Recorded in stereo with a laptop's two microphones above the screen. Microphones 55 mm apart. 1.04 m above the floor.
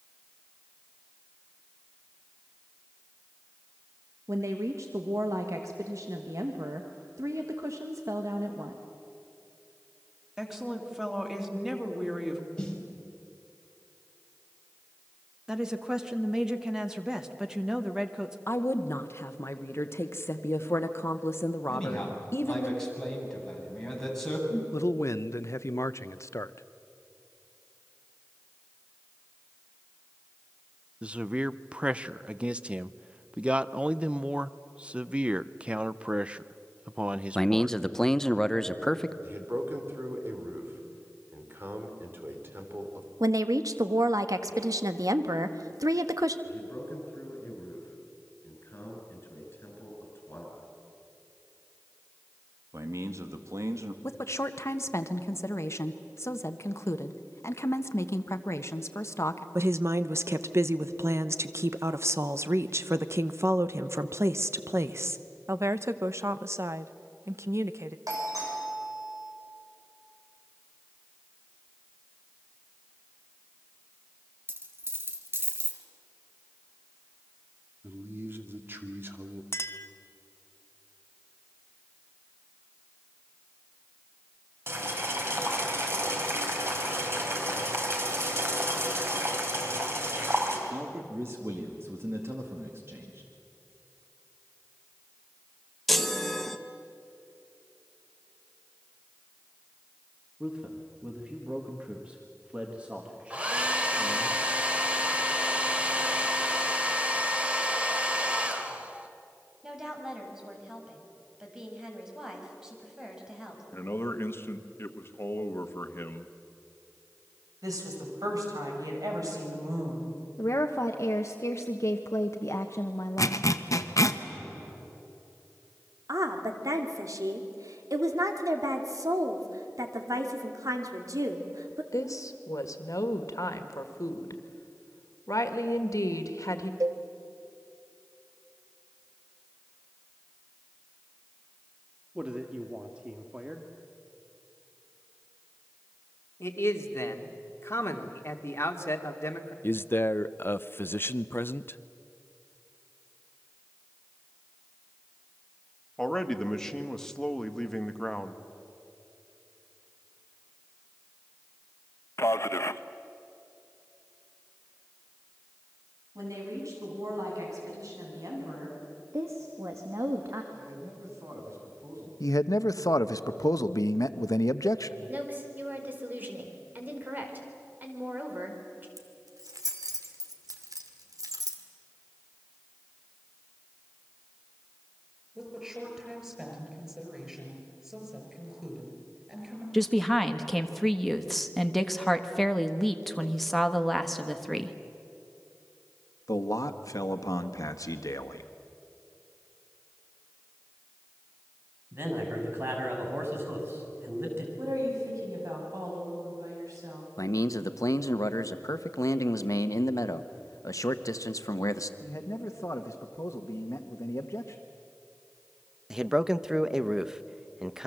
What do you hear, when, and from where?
4.3 s a woman speaking: 60° right (ahead or behind), 1.5 m
10.4 s a woman speaking: 5° right (ahead or behind), 2.5 m
12.6 s a snare drum: 15° left (ahead or behind), 4.5 m
15.5 s a woman speaking: 10° right (ahead or behind), 1.0 m
18.5 s a woman speaking: 45° left (ahead or behind), 1.1 m
21.7 s a man speaking: 5° left (ahead or behind), 9 m
24.7 s a man speaking: 55° left (ahead or behind), 0.6 m
31.0 s a man speaking: 20° right (ahead or behind), 0.5 m
37.4 s a man speaking: 10° left (ahead or behind), 0.7 m
39.2 s a man speaking: 40° right (ahead or behind), 3.5 m
43.2 s a woman speaking: 75° right (ahead or behind), 1.2 m
46.5 s a man speaking: 40° left (ahead or behind), 9 m
52.7 s a man speaking: 60° right (ahead or behind), 2.0 m
54.0 s a woman speaking: 50° left (ahead or behind), 1.4 m
59.5 s a woman speaking: 50° right (ahead or behind), 0.9 m
65.5 s a woman speaking: 55° right (ahead or behind), 0.9 m
68.1 s a doorbell: 75° right (ahead or behind), 6.5 m
74.5 s a dropped coin: 40° right (ahead or behind), 3 m
77.8 s a man speaking: 40° right (ahead or behind), 2.5 m
79.5 s a clink: 45° left (ahead or behind), 1.2 m
84.7 s boiling: 45° right (ahead or behind), 3 m
90.7 s a man speaking: 45° right (ahead or behind), 1.9 m
95.9 s a chime: centre (ahead or behind), 1.5 m
100.4 s a man speaking: 20° right (ahead or behind), 1.6 m
103.3 s a hair dryer: 20° right (ahead or behind), 1.4 m
109.6 s a woman speaking: 10° right (ahead or behind), 6.5 m
113.7 s a man speaking: 45° left (ahead or behind), 1.2 m
117.6 s a woman speaking: 80° right, 6 m
120.4 s a woman speaking: 50° left (ahead or behind), 1.2 m
123.2 s a zipper: 65° left (ahead or behind), 1.0 m
126.1 s a woman speaking: 75° right (ahead or behind), 2.5 m
131.9 s a woman speaking: 65° left (ahead or behind), 1.8 m
136.8 s a cowbell: 80° right, 0.9 m
142.2 s a man speaking: 20° right (ahead or behind), 1.7 m
146.4 s a man speaking: 45° left (ahead or behind), 2.5 m
149.6 s a man speaking: 40° left (ahead or behind), 0.6 m
156.0 s a man speaking: 10° left (ahead or behind), 1.8 m
162.2 s a man speaking: 55° left (ahead or behind), 0.7 m
166.2 s a woman speaking: 70° right (ahead or behind), 9.5 m
169.1 s a woman speaking: 55° right (ahead or behind), 2 m
170.5 s a man speaking: 60° right (ahead or behind), 7.5 m
172.2 s a man speaking: 75° left (ahead or behind), 0.9 m
175.1 s a woman speaking: 35° right (ahead or behind), 4.5 m
179.0 s keys jangling: 90° right, 2.5 m
185.3 s a woman speaking: 10° right (ahead or behind), 5.5 m
189.7 s a woman speaking: centre (ahead or behind), 1.3 m
196.3 s a man speaking: 70° left (ahead or behind), 1.5 m
201.9 s a man speaking: 45° right (ahead or behind), 6.5 m
204.6 s a woman speaking: 70° right (ahead or behind), 9 m
207.2 s a man speaking: 70° left (ahead or behind), 1.1 m
212.0 s a man speaking: 55° left (ahead or behind), 1.1 m
215.9 s a man speaking: 10° right (ahead or behind), 0.9 m